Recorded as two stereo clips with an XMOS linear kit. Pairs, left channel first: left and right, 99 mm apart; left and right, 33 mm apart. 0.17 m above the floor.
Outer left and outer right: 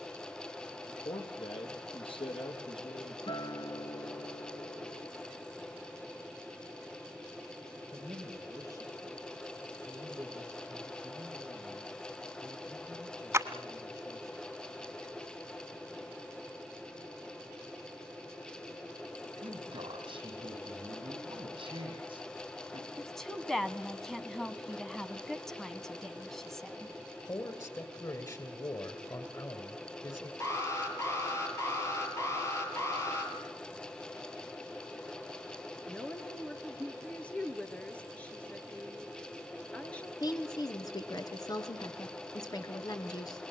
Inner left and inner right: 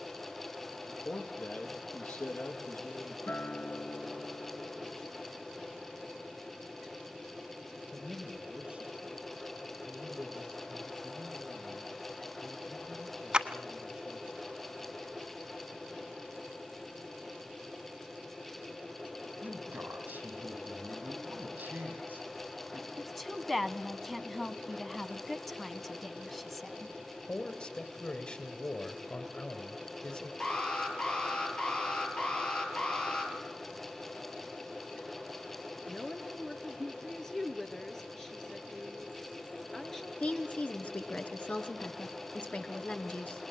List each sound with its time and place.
0.9 s a man speaking: 75° left (ahead or behind), 4.5 m
3.3 s a guitar: 65° left (ahead or behind), 0.9 m
7.9 s a man speaking: 30° right (ahead or behind), 2.5 m
13.3 s a clap: 30° right (ahead or behind), 1.4 m
19.4 s a man speaking: 65° right (ahead or behind), 7 m
23.0 s a woman speaking: 5° left (ahead or behind), 1.0 m
27.3 s a man speaking: 40° left (ahead or behind), 2.5 m
30.4 s an alarm: 30° left (ahead or behind), 5 m
35.9 s a woman speaking: 15° left (ahead or behind), 2.5 m
40.2 s a woman speaking: 45° left (ahead or behind), 2 m